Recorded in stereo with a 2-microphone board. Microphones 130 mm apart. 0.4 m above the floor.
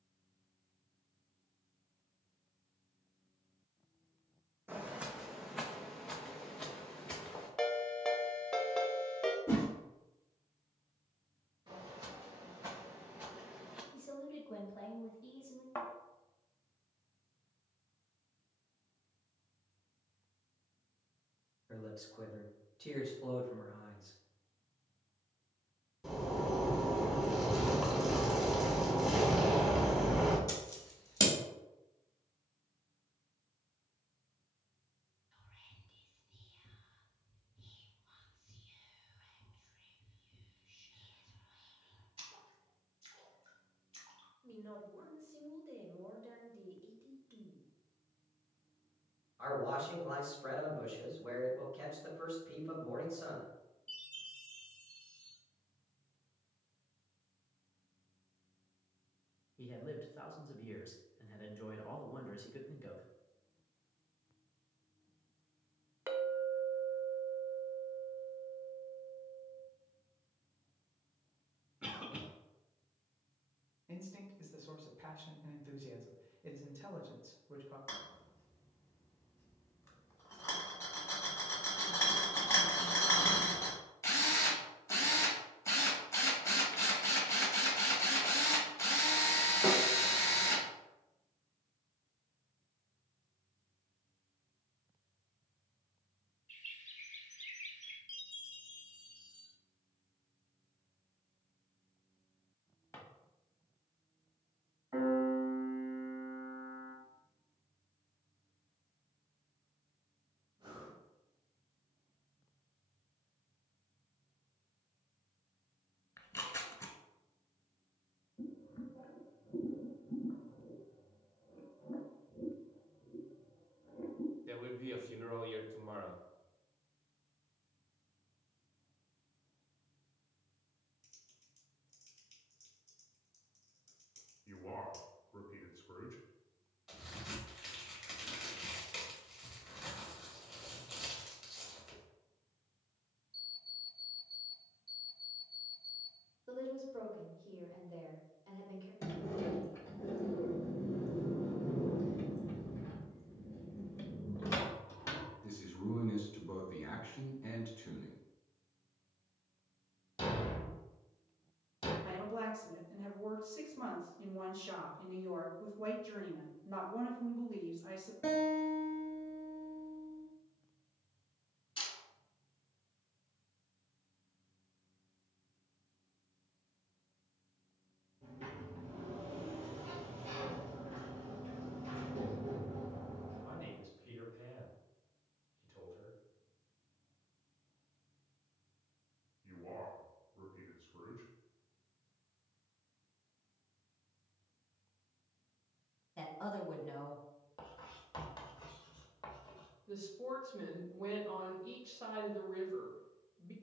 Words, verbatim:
He saluted Gwynplaine with ease and Her lips quivered. Tears flowed from her eyes. Your end is near. He wants you retribution. He is waiting. Me not one single day more than day eighty-two. Our washing lies spread on bushes, where it will catch the first peep of morning sun. He had lived thousands of years, and had enjoyed all the wonders he could think of. Instinct is the source of passion and enthusiasm. It is intelligence which causes... There will be a funeral here tomorrow. You are, repeated Scrooge. The lid was broken here and there, and had been carefully... This is ruinous to both the action and tuning. I am a blacksmith, and have worked six months in one shop in New York with white journeymen, not one of whom believes I suppose... My name is Peter Pan, he told her. You are, repeated Scrooge. That other would know. The sportsmen went on each side of the river.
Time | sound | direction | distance
4.7 | footsteps | 20° right (ahead or behind) | 0.8 m
7.6 | a ringtone | 5° left (ahead or behind) | 0.6 m
9.5 | a whoosh | 20° left (ahead or behind) | 0.9 m
11.7 | footsteps | 40° right (ahead or behind) | 2 m
13.9 | a woman speaking | 35° left (ahead or behind) | 1.7 m
15.8 | a thud | 20° left (ahead or behind) | 0.7 m
21.7 | a man speaking | centre (ahead or behind) | 1.5 m
26.0 | a zipper | 5° right (ahead or behind) | 1.4 m
30.5 | scissors | 30° left (ahead or behind) | 1.2 m
35.3 | whispering | 5° right (ahead or behind) | 1.6 m
42.2 | a splash | 55° right (ahead or behind) | 1.2 m
44.4 | a woman speaking | 20° right (ahead or behind) | 1.2 m
49.4 | a man speaking | 25° right (ahead or behind) | 2 m
53.9 | a chime | 10° left (ahead or behind) | 1.9 m
59.6 | a man speaking | 20° left (ahead or behind) | 0.8 m
66.1 | a clink | 20° right (ahead or behind) | 0.5 m
71.8 | a cough | 10° right (ahead or behind) | 0.8 m
73.9 | a man speaking | 20° right (ahead or behind) | 1.1 m
77.9 | a rattle | 20° left (ahead or behind) | 1.2 m
84.0 | a drill | 25° left (ahead or behind) | 1.2 m
89.6 | a snare drum | 20° right (ahead or behind) | 0.8 m
96.5 | a bird | 65° left (ahead or behind) | 0.7 m
98.1 | a chime | 40° right (ahead or behind) | 0.7 m
102.9 | a drawer | 25° left (ahead or behind) | 0.9 m
104.9 | a piano | 35° right (ahead or behind) | 2.0 m
110.6 | breathing | 40° right (ahead or behind) | 1.4 m
116.2 | tearing paper | 25° left (ahead or behind) | 0.7 m
118.4 | boiling | 45° left (ahead or behind) | 1.2 m
124.5 | a man speaking | 20° right (ahead or behind) | 0.8 m
131.0 | typing on a keyboard | 65° right (ahead or behind) | 1.4 m
134.5 | a man speaking | 25° left (ahead or behind) | 0.9 m
136.9 | a crack | 5° right (ahead or behind) | 1.5 m
143.3 | an alarm clock | 50° right (ahead or behind) | 1.4 m
146.5 | a woman speaking | 35° right (ahead or behind) | 1.6 m
149.0 | a sliding door | 25° left (ahead or behind) | 1.0 m
155.4 | a man speaking | 20° left (ahead or behind) | 1.0 m
160.2 | a thud | 45° left (ahead or behind) | 1.1 m
162.0 | a woman speaking | 35° right (ahead or behind) | 1.7 m
168.2 | a guitar | 20° left (ahead or behind) | 1.5 m
171.8 | a camera shutter | 45° left (ahead or behind) | 0.9 m
178.2 | a sliding door | 60° right (ahead or behind) | 2.0 m
183.4 | a man speaking | 25° right (ahead or behind) | 2 m
189.4 | a man speaking | 55° right (ahead or behind) | 1.6 m
196.2 | a woman speaking | 15° left (ahead or behind) | 1.0 m
197.6 | writing | 40° left (ahead or behind) | 0.9 m
199.9 | a woman speaking | 30° right (ahead or behind) | 1.4 m